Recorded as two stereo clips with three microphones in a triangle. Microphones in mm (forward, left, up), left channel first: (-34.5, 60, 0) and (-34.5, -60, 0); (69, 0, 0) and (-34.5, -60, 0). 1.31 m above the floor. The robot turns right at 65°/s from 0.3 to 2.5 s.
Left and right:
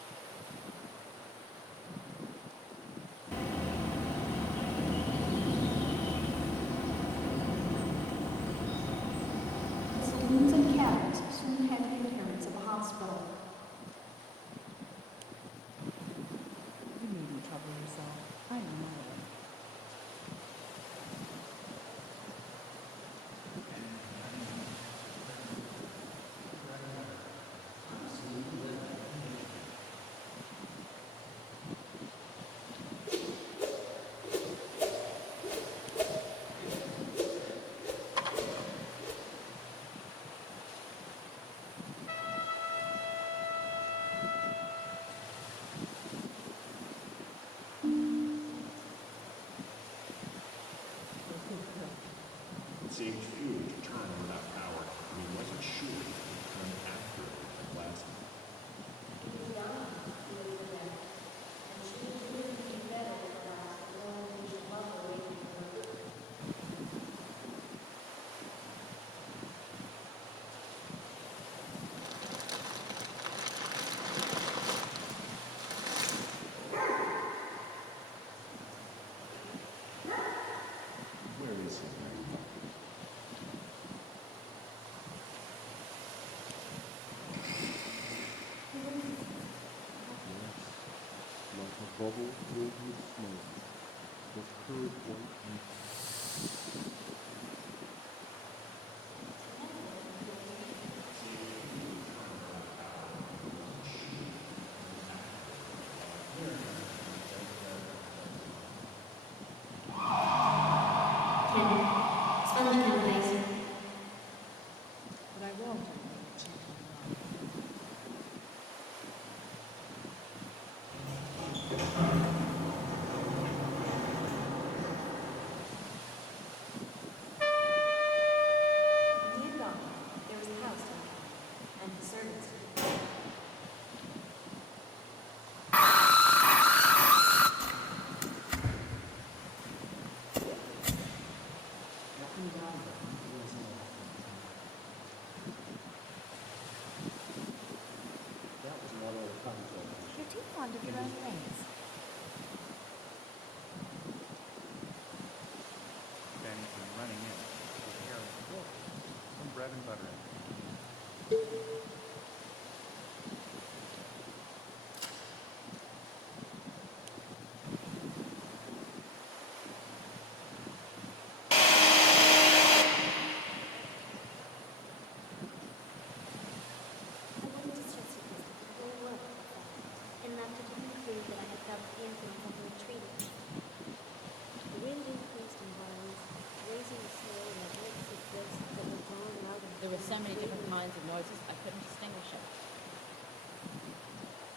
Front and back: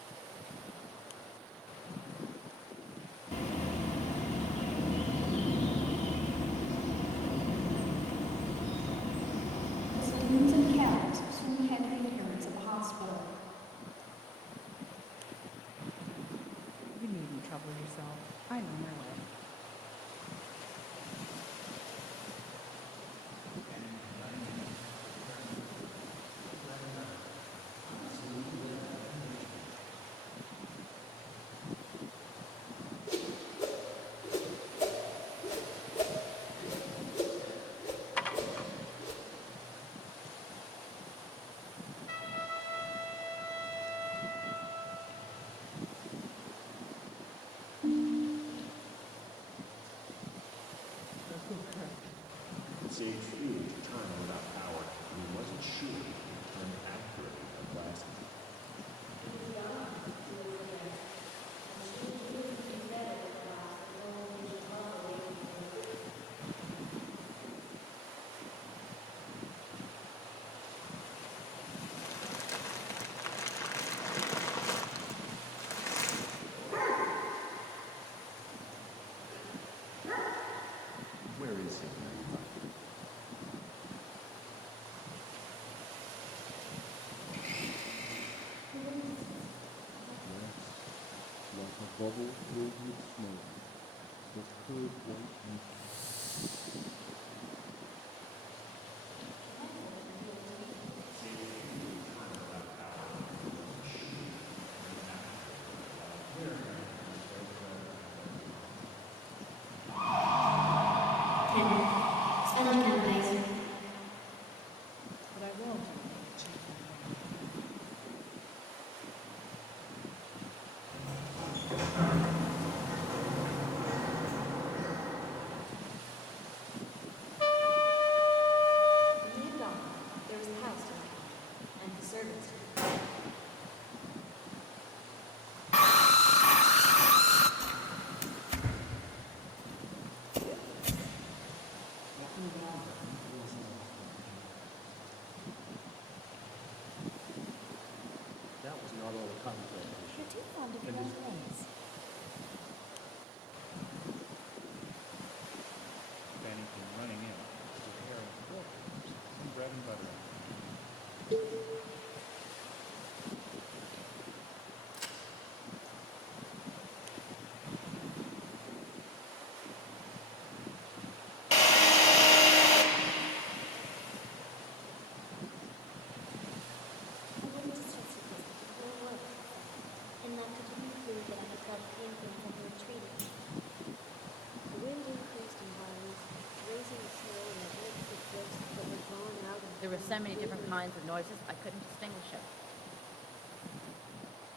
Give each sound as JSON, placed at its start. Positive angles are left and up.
{"t": 3.3, "sound": "a bird", "azimuth_deg": 20, "distance_m": 1.3}
{"t": 10.0, "sound": "a woman speaking", "azimuth_deg": -130, "distance_m": 4.0}
{"t": 16.9, "sound": "a woman speaking", "azimuth_deg": -50, "distance_m": 0.9}
{"t": 23.7, "sound": "a man speaking", "azimuth_deg": -25, "distance_m": 4.5}
{"t": 27.9, "sound": "a man speaking", "azimuth_deg": 45, "distance_m": 6.0}
{"t": 33.1, "sound": "a whoosh", "azimuth_deg": 15, "distance_m": 3.0}
{"t": 38.2, "sound": "dishes clattering", "azimuth_deg": -45, "distance_m": 0.7}
{"t": 42.1, "sound": "a trumpet", "azimuth_deg": -25, "distance_m": 3.0}
{"t": 47.8, "sound": "a ringtone", "azimuth_deg": -105, "distance_m": 1.5}
{"t": 51.2, "sound": "a crack", "azimuth_deg": -65, "distance_m": 1.2}
{"t": 52.8, "sound": "a man speaking", "azimuth_deg": -95, "distance_m": 2.5}
{"t": 59.2, "sound": "a woman speaking", "azimuth_deg": 30, "distance_m": 6.5}
{"t": 65.8, "sound": "a cowbell", "azimuth_deg": -140, "distance_m": 1.6}
{"t": 72.0, "sound": "crumpling", "azimuth_deg": -35, "distance_m": 0.8}
{"t": 76.5, "sound": "a dog barking", "azimuth_deg": -55, "distance_m": 7.0}
{"t": 81.3, "sound": "a man speaking", "azimuth_deg": -75, "distance_m": 1.2}
{"t": 87.3, "sound": "a blender", "azimuth_deg": -145, "distance_m": 2.0}
{"t": 88.7, "sound": "a woman speaking", "azimuth_deg": -130, "distance_m": 2.5}
{"t": 90.2, "sound": "a man speaking", "azimuth_deg": 30, "distance_m": 0.5}
{"t": 95.7, "sound": "a hiss", "azimuth_deg": -45, "distance_m": 8.0}
{"t": 99.4, "sound": "a woman speaking", "azimuth_deg": 40, "distance_m": 3.5}
{"t": 101.0, "sound": "a man speaking", "azimuth_deg": -40, "distance_m": 8.0}
{"t": 106.3, "sound": "a man speaking", "azimuth_deg": -35, "distance_m": 4.5}
{"t": 109.9, "sound": "a siren", "azimuth_deg": -30, "distance_m": 7.0}
{"t": 111.5, "sound": "a woman speaking", "azimuth_deg": 45, "distance_m": 5.5}
{"t": 115.3, "sound": "a woman speaking", "azimuth_deg": 20, "distance_m": 1.8}
{"t": 120.9, "sound": "a sliding door", "azimuth_deg": -85, "distance_m": 1.3}
{"t": 127.4, "sound": "a trumpet", "azimuth_deg": 15, "distance_m": 1.1}
{"t": 129.2, "sound": "a woman speaking", "azimuth_deg": -20, "distance_m": 3.5}
{"t": 132.8, "sound": "a gunshot", "azimuth_deg": -75, "distance_m": 1.4}
{"t": 135.7, "sound": "a scream", "azimuth_deg": 15, "distance_m": 0.8}
{"t": 137.6, "sound": "tearing paper", "azimuth_deg": -130, "distance_m": 1.7}
{"t": 142.2, "sound": "a man speaking", "azimuth_deg": -135, "distance_m": 3.0}
{"t": 148.6, "sound": "a man speaking", "azimuth_deg": -65, "distance_m": 1.6}
{"t": 150.2, "sound": "a woman speaking", "azimuth_deg": -170, "distance_m": 0.8}
{"t": 156.4, "sound": "a man speaking", "azimuth_deg": 20, "distance_m": 0.7}
{"t": 161.3, "sound": "a cowbell", "azimuth_deg": -120, "distance_m": 0.9}
{"t": 164.9, "sound": "a crack", "azimuth_deg": -55, "distance_m": 2.0}
{"t": 171.5, "sound": "a drill", "azimuth_deg": 55, "distance_m": 1.6}
{"t": 177.4, "sound": "a woman speaking", "azimuth_deg": -110, "distance_m": 1.8}
{"t": 183.2, "sound": "a clunk", "azimuth_deg": -125, "distance_m": 1.2}
{"t": 184.7, "sound": "a woman speaking", "azimuth_deg": 80, "distance_m": 0.7}
{"t": 189.8, "sound": "a woman speaking", "azimuth_deg": -70, "distance_m": 0.5}